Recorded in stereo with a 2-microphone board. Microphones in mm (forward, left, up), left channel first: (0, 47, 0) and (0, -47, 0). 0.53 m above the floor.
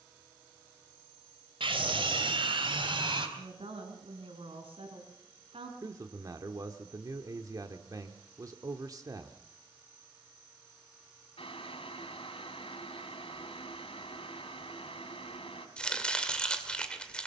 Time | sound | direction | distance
1.6 | a scream | 65° right (ahead or behind) | 3 m
3.4 | a woman speaking | 80° right | 4.5 m
5.8 | a man speaking | 40° right (ahead or behind) | 1.3 m
11.4 | boiling | 80° left | 2.5 m
15.8 | chopping | 10° left (ahead or behind) | 2.5 m